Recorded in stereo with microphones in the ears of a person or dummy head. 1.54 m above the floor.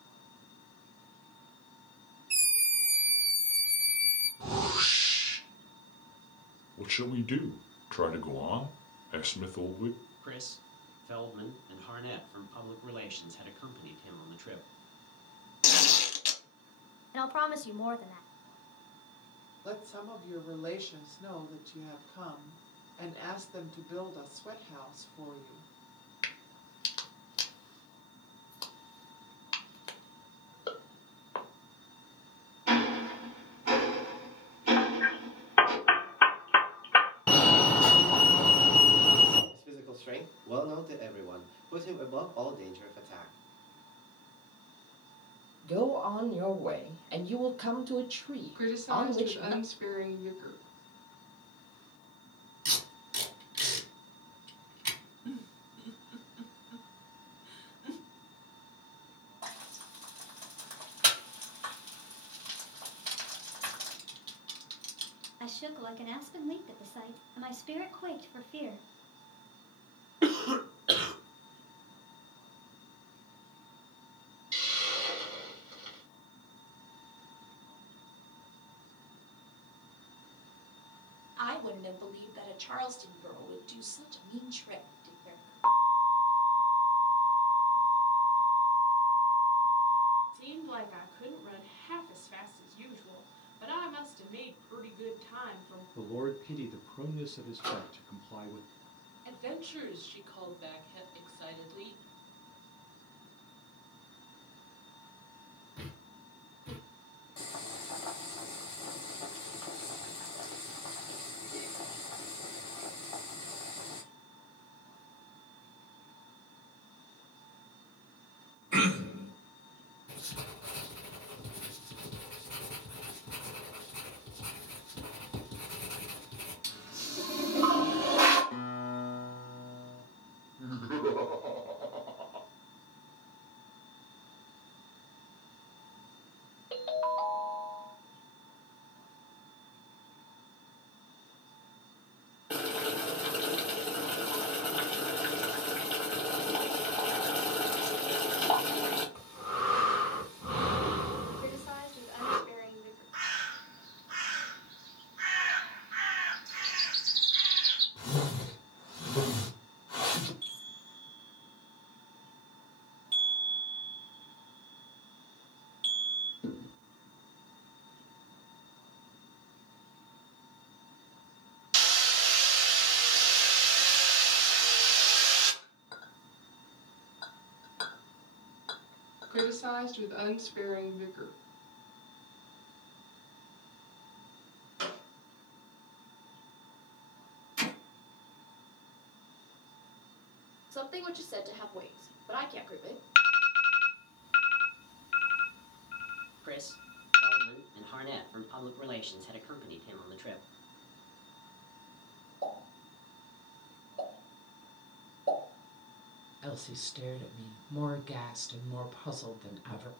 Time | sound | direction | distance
2.3 | a scream | 50° right (ahead or behind) | 1.2 m
4.4 | a whoosh | 65° right (ahead or behind) | 0.7 m
6.8 | a man speaking | 45° left (ahead or behind) | 0.6 m
10.2 | a man speaking | 80° right | 0.9 m
15.6 | tearing paper | 40° left (ahead or behind) | 0.6 m
17.1 | a woman speaking | 65° left (ahead or behind) | 0.5 m
19.6 | a woman speaking | 20° right (ahead or behind) | 1.3 m
26.2 | a crack | 25° left (ahead or behind) | 0.5 m
32.7 | ticking | 45° right (ahead or behind) | 1.2 m
34.8 | hammering | 15° left (ahead or behind) | 0.6 m
37.3 | a fire alarm | 5° left (ahead or behind) | 0.6 m
39.5 | a man speaking | 50° right (ahead or behind) | 1.3 m
45.6 | a man speaking | 65° right (ahead or behind) | 0.9 m
48.5 | a woman speaking | 55° right (ahead or behind) | 1.7 m
52.6 | tape being pulled | 45° right (ahead or behind) | 2 m
55.2 | a giggle | 50° right (ahead or behind) | 1.6 m
59.4 | frying | 30° right (ahead or behind) | 1.5 m
63.1 | crushing | 25° right (ahead or behind) | 0.9 m
65.4 | a woman speaking | 40° right (ahead or behind) | 0.9 m
70.2 | a cough | 25° right (ahead or behind) | 0.7 m
74.5 | a hiss | 30° right (ahead or behind) | 1.4 m
81.4 | a woman speaking | 65° right (ahead or behind) | 1.4 m
85.6 | an alarm | 10° left (ahead or behind) | 0.8 m
90.3 | a woman speaking | 65° right (ahead or behind) | 1.8 m
96.0 | a man speaking | 5° left (ahead or behind) | 1.3 m
97.6 | a microwave | 15° right (ahead or behind) | 1.2 m
99.2 | a woman speaking | 60° right (ahead or behind) | 1.6 m
105.8 | a thud | 50° right (ahead or behind) | 1.2 m
107.4 | boiling | 25° left (ahead or behind) | 1.0 m
118.7 | throat clearing | 40° right (ahead or behind) | 1.4 m
120.1 | writing | 25° right (ahead or behind) | 1.9 m
126.6 | a toilet flushing | 15° right (ahead or behind) | 0.7 m
128.5 | a guitar | 40° left (ahead or behind) | 0.5 m
130.6 | laughter | 15° right (ahead or behind) | 1.0 m
136.7 | a ringtone | 5° right (ahead or behind) | 1.1 m
142.5 | boiling | 5° right (ahead or behind) | 1.1 m
149.2 | breathing | 40° right (ahead or behind) | 1.4 m
151.4 | a woman speaking | 35° left (ahead or behind) | 0.9 m
153.1 | a bird | 50° right (ahead or behind) | 1.0 m
158.0 | a whoosh | 25° left (ahead or behind) | 0.7 m
160.4 | a chime | 55° right (ahead or behind) | 1.7 m
166.4 | a thud | 25° left (ahead or behind) | 1.1 m
171.7 | hammering | 70° right (ahead or behind) | 0.6 m
175.6 | a clink | 45° left (ahead or behind) | 0.6 m
179.3 | a woman speaking | 55° right (ahead or behind) | 1.7 m
184.8 | a gunshot | 70° right (ahead or behind) | 1.1 m
187.6 | hammering | 50° right (ahead or behind) | 1.6 m
190.7 | a woman speaking | 15° right (ahead or behind) | 1.1 m
193.2 | an alarm | 45° left (ahead or behind) | 0.8 m
196.4 | a man speaking | 25° right (ahead or behind) | 0.8 m
202.4 | a pop | 50° right (ahead or behind) | 1.7 m
206.4 | a woman speaking | centre (ahead or behind) | 1.4 m